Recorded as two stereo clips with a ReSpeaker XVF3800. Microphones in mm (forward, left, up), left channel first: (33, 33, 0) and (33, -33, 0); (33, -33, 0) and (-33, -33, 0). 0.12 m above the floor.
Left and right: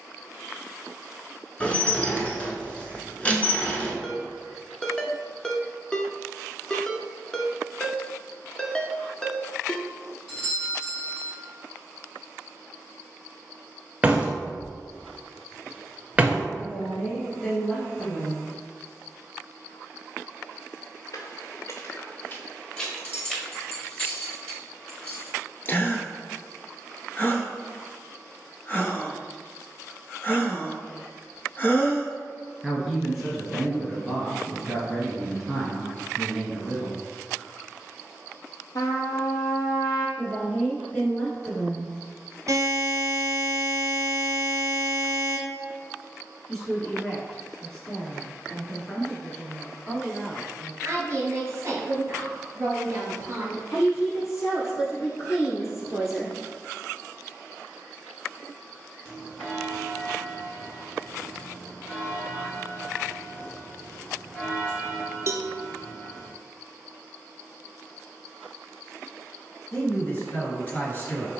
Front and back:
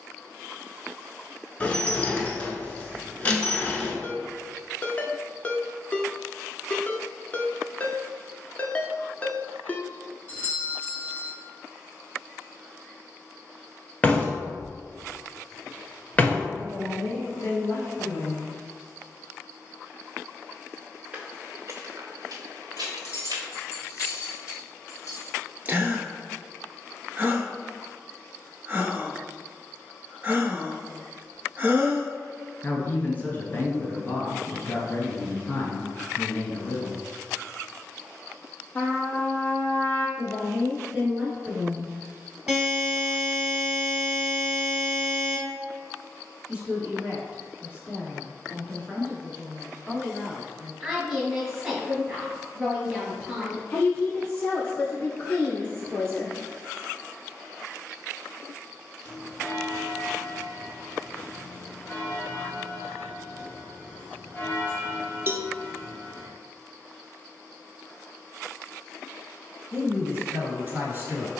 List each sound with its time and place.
1.6 s dishes clattering: 45° left, 0.8 m
4.0 s a ringtone: 25° left, 0.6 m
10.3 s a doorbell: 50° left, 1.9 m
14.0 s a door slam: 40° right, 0.9 m
16.6 s a woman speaking: 35° left, 1.6 m
21.1 s footsteps: 115° left, 0.9 m; by 23.5 s 175° right, 1.2 m
22.8 s keys jangling: 35° left, 1.7 m
25.6 s a gasp: 135° left, 0.6 m
32.6 s a man speaking: 5° left, 1.4 m
38.8 s a trumpet: 65° left, 1.0 m
40.2 s a woman speaking: 140° left, 1.3 m
42.5 s a buzzer: 115° right, 1.4 m
46.5 s a woman speaking: 160° left, 1.2 m
50.8 s a woman speaking: 115° right, 1.8 m
53.7 s a woman speaking: 70° left, 1.9 m
59.0 s a bell: 40° left, 1.9 m
65.3 s a cowbell: 130° right, 0.5 m
69.7 s a man speaking: 140° left, 1.4 m